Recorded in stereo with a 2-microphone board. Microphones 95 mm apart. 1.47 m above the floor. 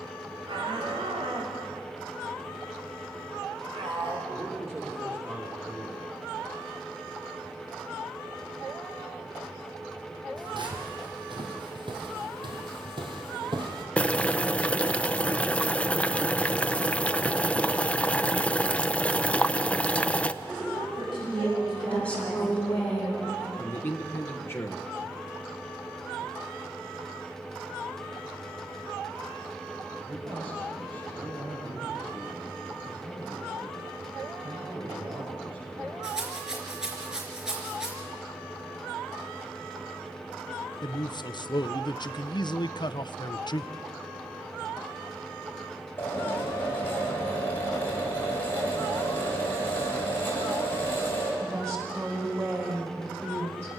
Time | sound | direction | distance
0.5 | a shout | 70° right (ahead or behind) | 3.5 m
4.3 | a man speaking | 25° right (ahead or behind) | 4 m
10.4 | footsteps | 55° right (ahead or behind) | 4 m
14.0 | boiling | 15° left (ahead or behind) | 0.5 m
20.4 | a woman speaking | 60° right (ahead or behind) | 7.5 m
21.8 | a woman speaking | 15° left (ahead or behind) | 5.5 m
23.6 | a man speaking | 25° left (ahead or behind) | 1.6 m
29.9 | a man speaking | 80° right | 9 m
36.0 | a rattle | 5° right (ahead or behind) | 5 m
40.8 | a man speaking | 55° left (ahead or behind) | 0.5 m
46.0 | a drill | 25° left (ahead or behind) | 6.5 m
51.4 | a woman speaking | 30° right (ahead or behind) | 5 m